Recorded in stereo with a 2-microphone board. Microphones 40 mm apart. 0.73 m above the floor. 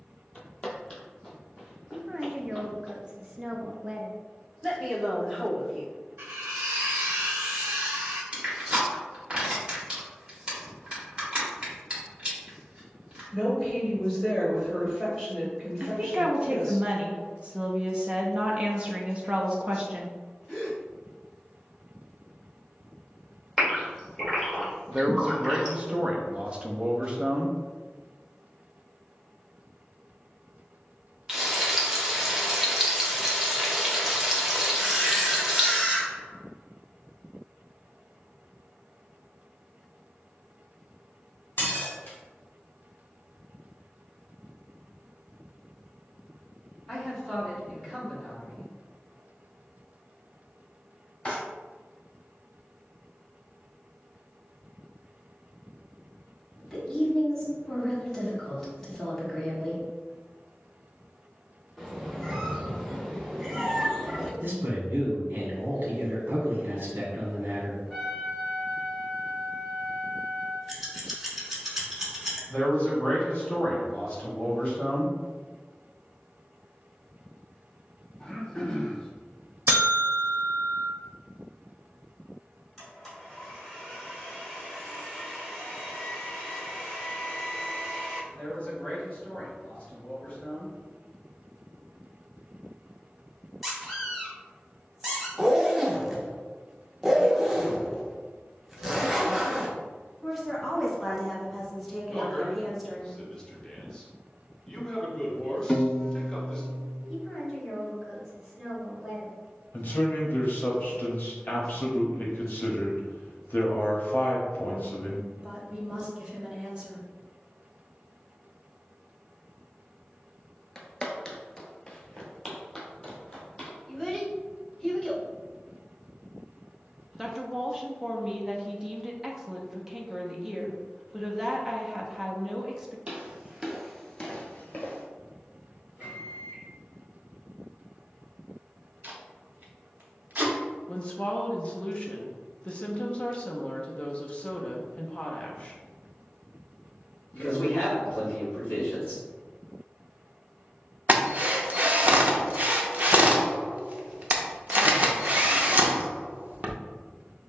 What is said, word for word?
Keep on under your overcoats, the snow won't wet him. Let me alone, the whole of you. No Katie was there with her affectionate confession. I think I will take the money, Sylvia said, not answering Estralla's question. There was a great historian lost in Wolverstone. I had thought it incumbent on me. The evenings were rather difficult to Philip agreeably. This put a new and altogether ugly aspect on the matter. There was a great historian lost in Wolverstone. There was a great historian lost in Wolverstone. Of course, they're always glad to have the peasants taken off their hands during... said Mister Dance. You have a good horse. Take up this... Keep her under your overcoat so the snow won't wet him. Concerning their substance absolutely considered, there are five points of it. But we must give him an answer. You ready? Here we go. Doctor Walsh informed me that he deemed it excellent for canker in the ear, but of that I have had no experience. When swallowed in solution, the symptoms are similar to those of soda and potash. Because we have plenty of provisions.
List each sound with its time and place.
0.3 s footsteps: 40° left (ahead or behind), 0.9 m; by 2.9 s 10° left (ahead or behind), 3.5 m
1.9 s a woman speaking: 25° right (ahead or behind), 0.5 m
4.6 s a woman speaking: centre (ahead or behind), 2.0 m
6.2 s cutlery clinking: 80° right, 0.6 m
8.3 s crushing: 30° right (ahead or behind), 1.5 m
13.3 s a woman speaking: 5° right (ahead or behind), 1.6 m
15.8 s a woman speaking: 35° right (ahead or behind), 0.5 m
20.5 s a gasp: 20° left (ahead or behind), 1.3 m
23.6 s a gasp: 10° left (ahead or behind), 1.8 m
24.9 s a man speaking: 25° right (ahead or behind), 0.5 m
31.3 s frying: 15° right (ahead or behind), 0.8 m
34.8 s a camera shutter: 25° right (ahead or behind), 1.5 m
41.6 s dishes clattering: 60° left (ahead or behind), 1.1 m
46.9 s a man speaking: 10° left (ahead or behind), 1.7 m
51.2 s a drawer: 25° left (ahead or behind), 1.7 m
56.6 s a woman speaking: 10° left (ahead or behind), 1.7 m
61.8 s a squeak: 10° right (ahead or behind), 1.3 m
64.4 s a man speaking: 60° right (ahead or behind), 1.2 m
67.9 s a trumpet: 20° left (ahead or behind), 2.0 m
70.7 s scissors: centre (ahead or behind), 0.8 m
72.5 s a man speaking: 40° left (ahead or behind), 1.8 m
78.2 s throat clearing: 10° left (ahead or behind), 0.7 m
79.7 s a buzzer: 75° right (ahead or behind), 0.9 m
82.8 s a blender: 10° left (ahead or behind), 1.7 m
88.3 s a man speaking: 40° left (ahead or behind), 1.4 m
93.6 s a squeak: 5° left (ahead or behind), 1.7 m
95.4 s a zipper: 5° right (ahead or behind), 0.6 m
100.2 s a woman speaking: 5° right (ahead or behind), 0.9 m
102.1 s a man speaking: 15° left (ahead or behind), 0.9 m
105.7 s a piano: 20° left (ahead or behind), 0.7 m
107.1 s a woman speaking: 10° left (ahead or behind), 1.9 m
109.7 s a man speaking: 50° left (ahead or behind), 0.9 m
115.3 s a woman speaking: 25° right (ahead or behind), 0.9 m
120.8 s footsteps: 15° left (ahead or behind), 0.7 m; by 123.8 s 20° left (ahead or behind), 1.6 m
123.9 s a child speaking: 20° left (ahead or behind), 1.9 m
127.2 s a woman speaking: 10° right (ahead or behind), 0.6 m
133.1 s footsteps: 35° right (ahead or behind), 1.1 m; by 135.1 s 55° left (ahead or behind), 1.1 m
136.0 s a microwave: 45° right (ahead or behind), 1.2 m
139.0 s tape being pulled: 55° right (ahead or behind), 0.8 m
140.9 s a woman speaking: 30° left (ahead or behind), 0.6 m
147.3 s a man speaking: 40° left (ahead or behind), 1.4 m
151.1 s a drill: 45° right (ahead or behind), 0.5 m